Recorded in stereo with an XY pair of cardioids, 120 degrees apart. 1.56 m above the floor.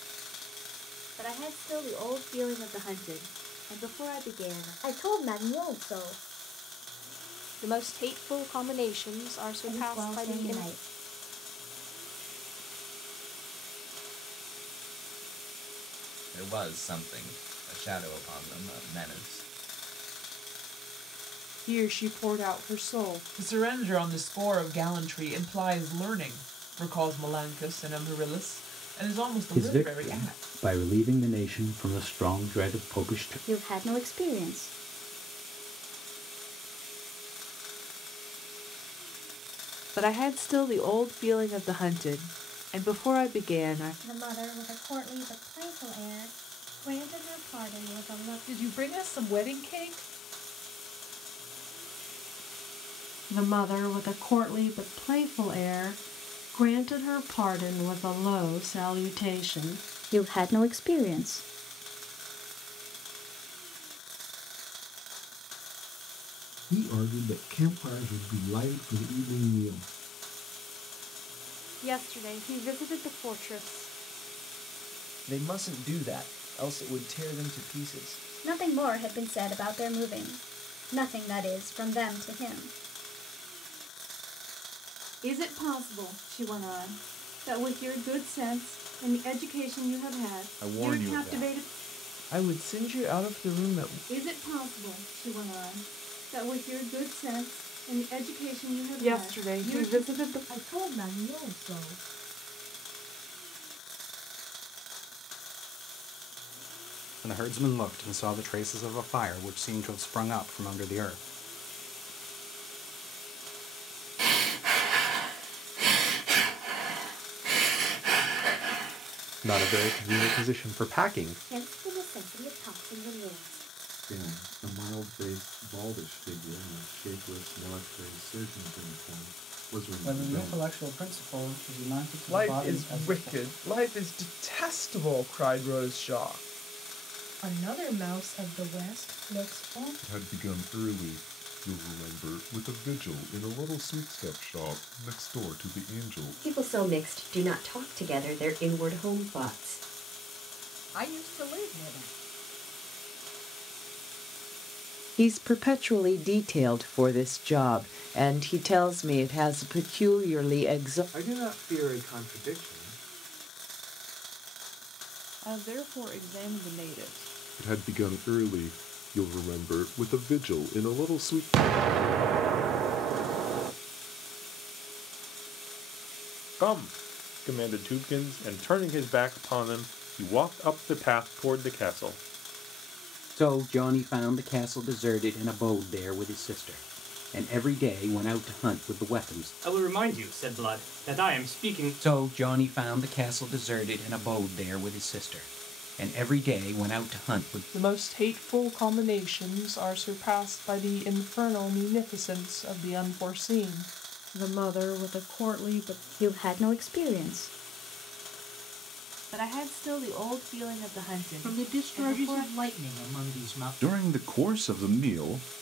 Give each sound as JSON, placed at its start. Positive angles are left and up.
{"t": 1.2, "sound": "a woman speaking", "azimuth_deg": -45, "distance_m": 1.4}
{"t": 4.8, "sound": "a woman speaking", "azimuth_deg": 65, "distance_m": 1.0}
{"t": 7.6, "sound": "a woman speaking", "azimuth_deg": 50, "distance_m": 0.7}
{"t": 9.6, "sound": "a woman speaking", "azimuth_deg": -55, "distance_m": 1.6}
{"t": 16.3, "sound": "a man speaking", "azimuth_deg": -45, "distance_m": 1.6}
{"t": 21.7, "sound": "a woman speaking", "azimuth_deg": 70, "distance_m": 0.8}
{"t": 23.4, "sound": "a woman speaking", "azimuth_deg": -45, "distance_m": 1.6}
{"t": 29.6, "sound": "a man speaking", "azimuth_deg": -30, "distance_m": 0.7}
{"t": 33.5, "sound": "a woman speaking", "azimuth_deg": -40, "distance_m": 1.0}
{"t": 40.0, "sound": "a woman speaking", "azimuth_deg": 30, "distance_m": 0.7}
{"t": 44.0, "sound": "a woman speaking", "azimuth_deg": -50, "distance_m": 1.7}
{"t": 48.5, "sound": "a woman speaking", "azimuth_deg": 50, "distance_m": 0.9}
{"t": 53.3, "sound": "a woman speaking", "azimuth_deg": 60, "distance_m": 1.1}
{"t": 60.1, "sound": "a woman speaking", "azimuth_deg": 15, "distance_m": 0.6}
{"t": 66.7, "sound": "a man speaking", "azimuth_deg": 70, "distance_m": 1.4}
{"t": 71.8, "sound": "a woman speaking", "azimuth_deg": 45, "distance_m": 0.7}
{"t": 75.3, "sound": "a man speaking", "azimuth_deg": -5, "distance_m": 0.9}
{"t": 78.4, "sound": "a woman speaking", "azimuth_deg": 35, "distance_m": 0.8}
{"t": 85.2, "sound": "a woman speaking", "azimuth_deg": -60, "distance_m": 1.4}
{"t": 90.6, "sound": "a man speaking", "azimuth_deg": -65, "distance_m": 0.5}
{"t": 92.3, "sound": "a woman speaking", "azimuth_deg": 35, "distance_m": 0.8}
{"t": 94.1, "sound": "a woman speaking", "azimuth_deg": -60, "distance_m": 1.4}
{"t": 99.0, "sound": "a woman speaking", "azimuth_deg": -30, "distance_m": 0.9}
{"t": 100.5, "sound": "a woman speaking", "azimuth_deg": -40, "distance_m": 1.7}
{"t": 107.2, "sound": "a man speaking", "azimuth_deg": 60, "distance_m": 0.7}
{"t": 114.2, "sound": "breathing", "azimuth_deg": -70, "distance_m": 0.9}
{"t": 119.4, "sound": "a man speaking", "azimuth_deg": -20, "distance_m": 0.7}
{"t": 121.5, "sound": "a woman speaking", "azimuth_deg": -65, "distance_m": 1.4}
{"t": 124.1, "sound": "a man speaking", "azimuth_deg": -65, "distance_m": 1.3}
{"t": 130.0, "sound": "a man speaking", "azimuth_deg": -35, "distance_m": 1.4}
{"t": 132.3, "sound": "a woman speaking", "azimuth_deg": 20, "distance_m": 0.8}
{"t": 137.4, "sound": "a woman speaking", "azimuth_deg": -45, "distance_m": 1.6}
{"t": 140.0, "sound": "a man speaking", "azimuth_deg": 30, "distance_m": 0.8}
{"t": 146.4, "sound": "a woman speaking", "azimuth_deg": -55, "distance_m": 1.6}
{"t": 150.9, "sound": "a woman speaking", "azimuth_deg": 60, "distance_m": 1.0}
{"t": 155.2, "sound": "a woman speaking", "azimuth_deg": 10, "distance_m": 0.6}
{"t": 161.1, "sound": "a man speaking", "azimuth_deg": -60, "distance_m": 1.3}
{"t": 165.4, "sound": "a woman speaking", "azimuth_deg": -45, "distance_m": 0.8}
{"t": 167.6, "sound": "a man speaking", "azimuth_deg": 55, "distance_m": 0.7}
{"t": 171.5, "sound": "an explosion", "azimuth_deg": -70, "distance_m": 0.6}
{"t": 176.6, "sound": "a man speaking", "azimuth_deg": 65, "distance_m": 0.6}
{"t": 183.4, "sound": "a man speaking", "azimuth_deg": 20, "distance_m": 0.6}
{"t": 189.6, "sound": "a man speaking", "azimuth_deg": -60, "distance_m": 1.3}
{"t": 192.0, "sound": "a man speaking", "azimuth_deg": -15, "distance_m": 1.0}
{"t": 197.7, "sound": "a woman speaking", "azimuth_deg": 55, "distance_m": 1.0}
{"t": 204.3, "sound": "a woman speaking", "azimuth_deg": 65, "distance_m": 0.6}
{"t": 206.2, "sound": "a woman speaking", "azimuth_deg": 60, "distance_m": 0.9}
{"t": 209.3, "sound": "a woman speaking", "azimuth_deg": -35, "distance_m": 1.4}
{"t": 211.4, "sound": "a man speaking", "azimuth_deg": -30, "distance_m": 1.4}
{"t": 213.8, "sound": "a man speaking", "azimuth_deg": -50, "distance_m": 0.8}